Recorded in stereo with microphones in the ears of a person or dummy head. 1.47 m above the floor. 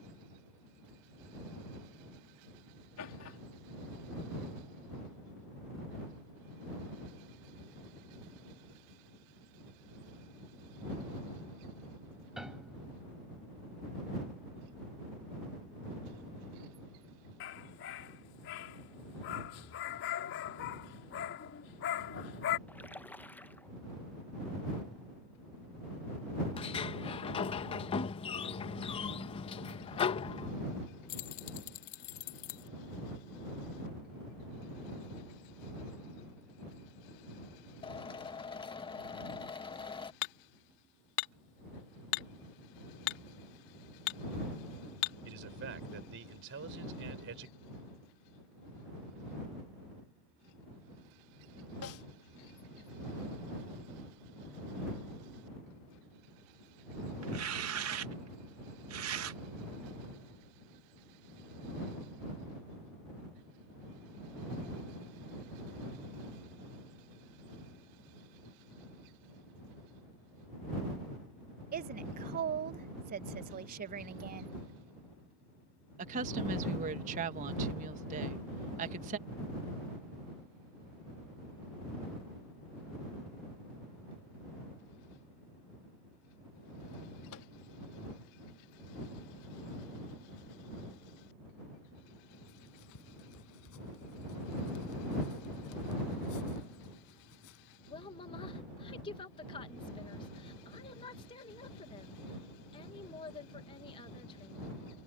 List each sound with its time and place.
3.0 s laughter: 75° left (ahead or behind)
12.4 s a piano: 5° right (ahead or behind)
17.4 s a dog barking: 60° left (ahead or behind)
22.7 s a splash: 5° left (ahead or behind)
26.6 s a sliding door: 25° left (ahead or behind)
31.1 s keys jangling: 40° left (ahead or behind)
37.8 s a drill: 25° left (ahead or behind)
40.2 s hammering: 60° left (ahead or behind)
45.2 s a man speaking: 70° right (ahead or behind)
51.8 s a snare drum: 75° left (ahead or behind)
57.2 s tearing paper: 85° right
71.7 s a woman speaking: 45° right (ahead or behind)
76.0 s a woman speaking: 45° right (ahead or behind)
87.3 s a microwave: 75° left (ahead or behind)
92.5 s writing: 70° left (ahead or behind)
97.9 s a woman speaking: 25° left (ahead or behind)